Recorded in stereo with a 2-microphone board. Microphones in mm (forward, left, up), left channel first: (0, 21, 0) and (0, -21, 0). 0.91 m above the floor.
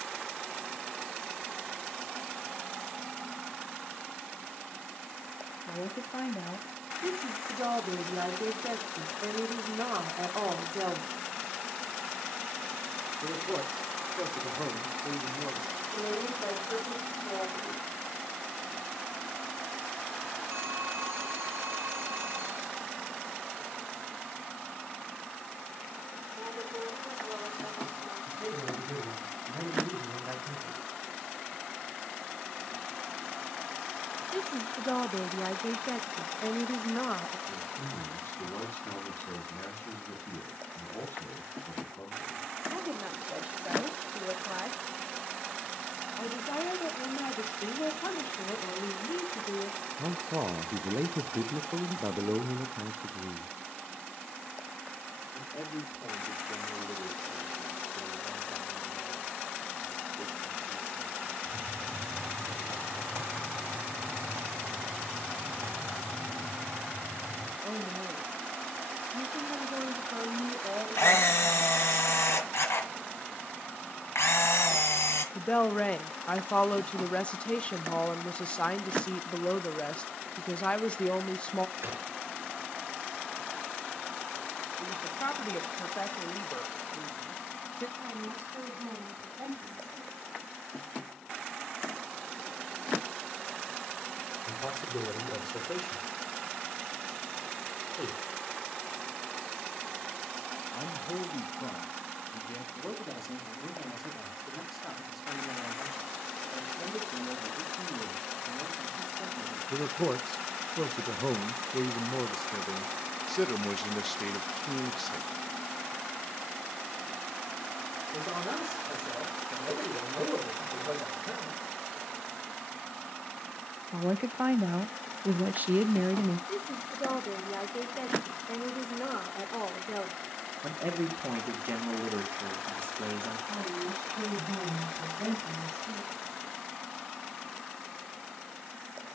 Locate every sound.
5.7 s a woman speaking: 65° left (ahead or behind), 1.8 m; by 6.7 s 40° left (ahead or behind), 1.7 m
7.0 s a woman speaking: 60° right (ahead or behind), 1.8 m
13.2 s a man speaking: 15° right (ahead or behind), 2.0 m
15.9 s a woman speaking: 50° left (ahead or behind), 4.5 m
20.5 s a phone ringing: 70° right (ahead or behind), 2 m
26.4 s a woman speaking: 55° right (ahead or behind), 7 m
28.3 s a man speaking: 35° right (ahead or behind), 5 m
34.3 s a woman speaking: 20° left (ahead or behind), 0.6 m
37.5 s a man speaking: 75° left (ahead or behind), 6.5 m
42.7 s a woman speaking: 35° right (ahead or behind), 1.7 m
46.2 s a woman speaking: 80° left, 1.9 m
50.0 s a man speaking: 55° right (ahead or behind), 0.6 m
55.3 s a man speaking: 65° left (ahead or behind), 2 m
61.5 s a hiss: 75° right (ahead or behind), 3 m
67.6 s a woman speaking: 50° right (ahead or behind), 2 m
71.0 s a camera shutter: 70° left (ahead or behind), 1.6 m
75.3 s a woman speaking: 25° left (ahead or behind), 0.6 m
81.8 s a gunshot: 65° right (ahead or behind), 8.5 m
84.8 s a woman speaking: 45° left (ahead or behind), 1.3 m
88.0 s a woman speaking: 80° right, 5 m
94.5 s a man speaking: 5° left (ahead or behind), 2.5 m
100.7 s a man speaking: 65° left (ahead or behind), 1.0 m
102.8 s a man speaking: 5° right (ahead or behind), 2.5 m
109.7 s a man speaking: 5° left (ahead or behind), 0.6 m
113.3 s a man speaking: centre (ahead or behind), 0.7 m
118.1 s a man speaking: 30° right (ahead or behind), 3 m
123.9 s a woman speaking: 35° right (ahead or behind), 0.6 m
126.5 s a woman speaking: 35° left (ahead or behind), 1.3 m
130.6 s a man speaking: 55° right (ahead or behind), 2 m
133.5 s a woman speaking: 80° right, 5 m